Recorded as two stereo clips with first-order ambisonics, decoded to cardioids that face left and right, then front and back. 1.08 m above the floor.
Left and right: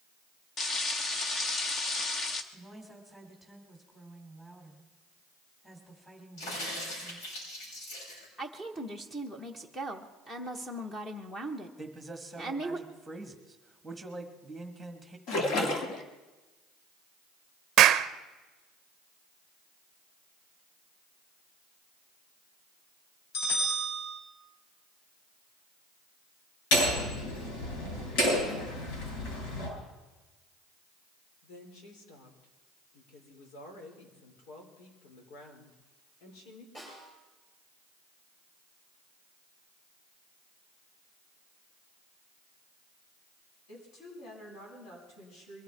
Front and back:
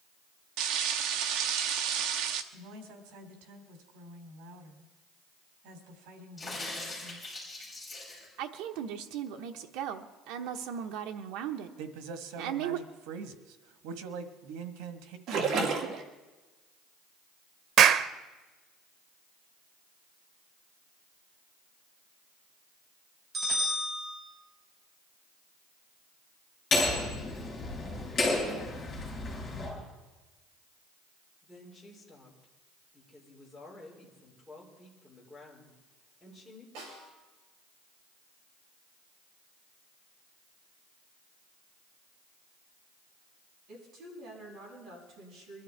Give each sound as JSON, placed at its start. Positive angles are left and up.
{"t": 0.6, "sound": "frying", "azimuth_deg": 150, "distance_m": 0.9}
{"t": 2.5, "sound": "a woman speaking", "azimuth_deg": 170, "distance_m": 3.0}
{"t": 6.4, "sound": "a crack", "azimuth_deg": 80, "distance_m": 7.5}
{"t": 8.4, "sound": "a woman speaking", "azimuth_deg": 170, "distance_m": 1.0}
{"t": 11.8, "sound": "a man speaking", "azimuth_deg": -175, "distance_m": 1.5}
{"t": 15.3, "sound": "a splash", "azimuth_deg": 135, "distance_m": 1.7}
{"t": 17.8, "sound": "a clap", "azimuth_deg": -135, "distance_m": 0.6}
{"t": 23.3, "sound": "a bell", "azimuth_deg": 110, "distance_m": 4.5}
{"t": 26.7, "sound": "hammering", "azimuth_deg": 65, "distance_m": 7.0}
{"t": 31.4, "sound": "a woman speaking", "azimuth_deg": 85, "distance_m": 4.0}
{"t": 36.8, "sound": "a snare drum", "azimuth_deg": 155, "distance_m": 7.5}
{"t": 43.7, "sound": "a woman speaking", "azimuth_deg": 130, "distance_m": 7.0}